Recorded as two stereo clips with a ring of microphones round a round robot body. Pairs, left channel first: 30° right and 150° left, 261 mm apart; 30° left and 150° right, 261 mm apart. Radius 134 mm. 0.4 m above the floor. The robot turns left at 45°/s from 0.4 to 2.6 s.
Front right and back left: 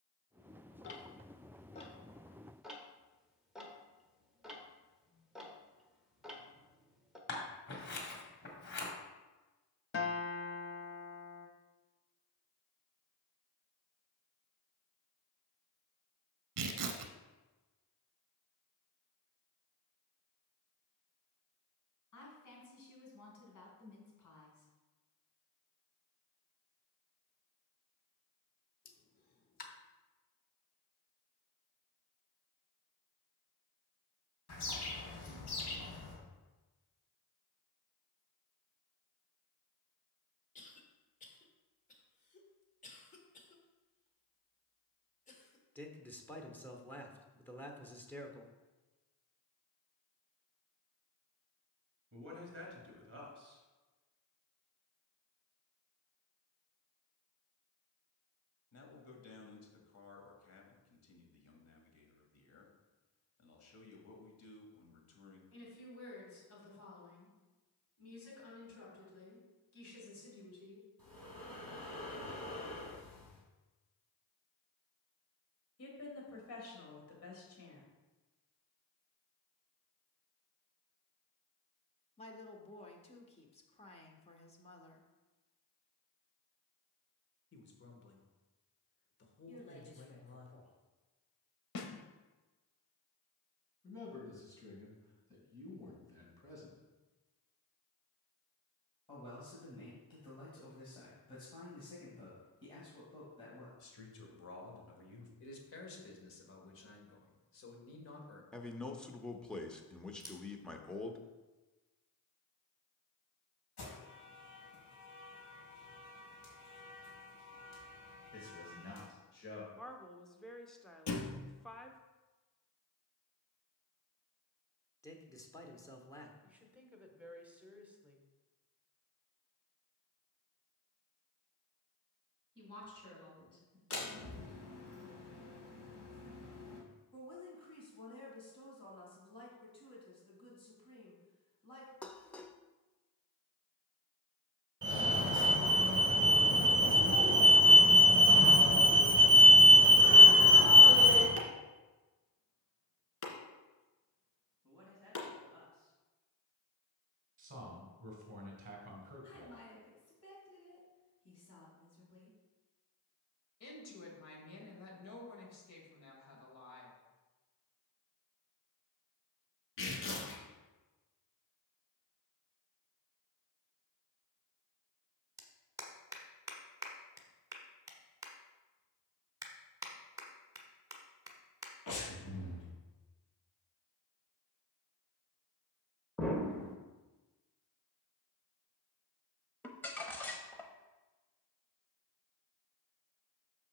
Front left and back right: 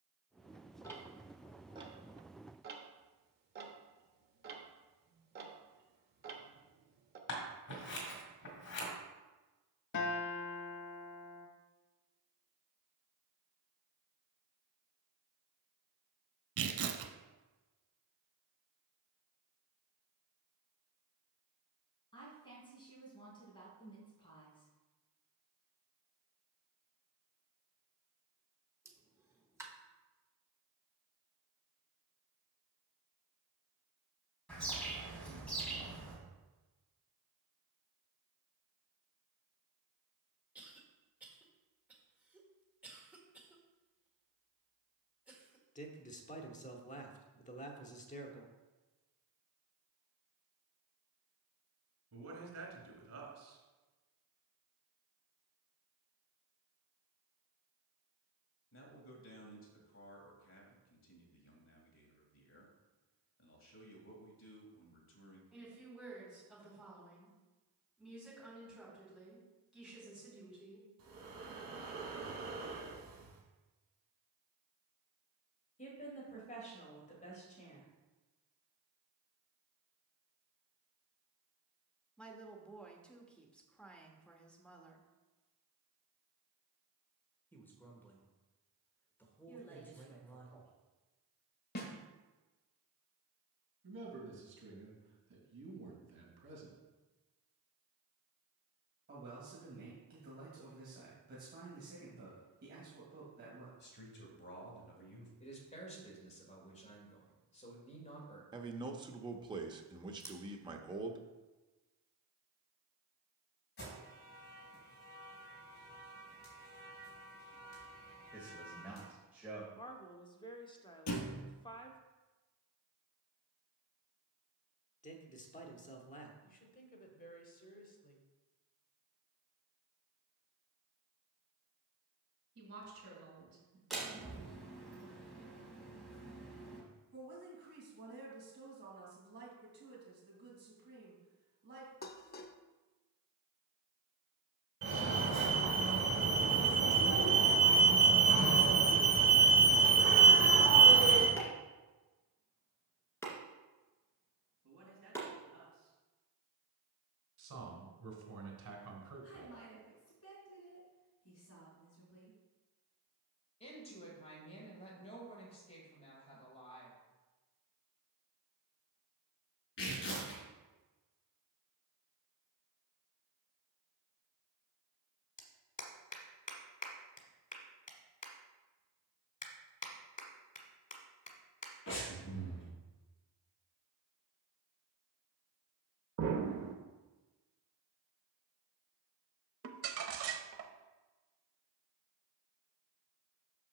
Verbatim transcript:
I fancy she was wanted about the mince pies. Dick, despite himself, laughed, but the laugh was hysterical. What has that to do with us? Now we'll go down into the car or cabin, continued the young navigator of the air, and I'll show you what we do when we're touring. In a few words of the following: music uninterruptedly, Guiche's assiduity. Give in the professional with the best chant. My little boy, too, keeps crying for his mother. He was grumbling. The whole thing's like a Remember, Missus Stringer, that you weren't then present. Oh well, Sip and me, get the lights over this side. Let's find the second boat. He asked what boat that was. The streets are broad and over you. It is parish business about which I am going, so it need not hurt. Having no suitable place in which to leave my old This was not Joe. Marvel was very stylish. Five. Dick, despite himself, laughed. You should think of it very seriously. He watched her a moment. For will increase whate'er bestows on us of light gratuitous, the good supreme, light. Some were for an attack on Kirk. I might have expected it, he sobbed miserably. Into it, my men, and let no one escape from that hut alive.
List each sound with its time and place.
0.8 s ticking: 45° right, 1.1 m; by 7.2 s 125° right, 1.1 m
7.3 s scissors: 15° left, 1.9 m
9.9 s a guitar: 10° left, 0.8 m
16.6 s tearing paper: 165° left, 1.0 m
22.1 s a woman speaking: 45° right, 3.5 m
28.9 s a pop: 75° right, 0.9 m
34.5 s a bird: 55° right, 2.5 m
40.5 s a cough: 70° right, 1.6 m
45.8 s a man speaking: 45° left, 0.9 m
52.1 s a man speaking: 165° right, 2.5 m
58.7 s a man speaking: 5° right, 1.9 m
65.5 s a woman speaking: 65° right, 3.5 m
71.0 s breathing: 115° right, 3.5 m
75.8 s a woman speaking: 30° right, 2.5 m
82.2 s a woman speaking: 50° right, 1.1 m
87.5 s a man speaking: 50° right, 1.1 m
89.5 s a man speaking: 45° right, 1.5 m
91.8 s a snare drum: 20° right, 1.3 m
93.8 s a man speaking: 110° right, 3 m
99.1 s a man speaking: 100° right, 2.5 m
103.8 s a man speaking: 10° right, 2 m
105.4 s a man speaking: 25° right, 1.9 m
108.5 s a man speaking: 110° right, 0.8 m
110.2 s scissors: 95° left, 1.5 m
113.8 s an alarm: 20° right, 4 m
118.3 s a man speaking: 70° right, 1.6 m
119.7 s a woman speaking: 55° left, 0.8 m
121.1 s a thud: straight ahead, 1.4 m
125.0 s a man speaking: 35° left, 1.0 m
126.4 s a woman speaking: 70° left, 1.1 m
132.6 s a woman speaking: 100° right, 4 m
133.9 s a door slam: 60° right, 2.5 m
137.1 s a woman speaking: 100° right, 3 m
142.0 s dishes clattering: 50° left, 0.5 m
144.8 s a fire alarm: 145° right, 3 m
151.4 s chopping: 50° right, 1.8 m
154.6 s a man speaking: 115° right, 2.5 m
157.4 s a man speaking: 150° right, 2.5 m
159.2 s a woman speaking: 10° right, 3 m
163.6 s a woman speaking: 35° right, 2 m
169.8 s tearing paper: 15° right, 3 m
175.4 s a clap: 75° left, 1.2 m
181.9 s breathing: 15° right, 3 m
186.2 s an explosion: 120° right, 1.0 m
189.6 s crumpling: 115° right, 0.8 m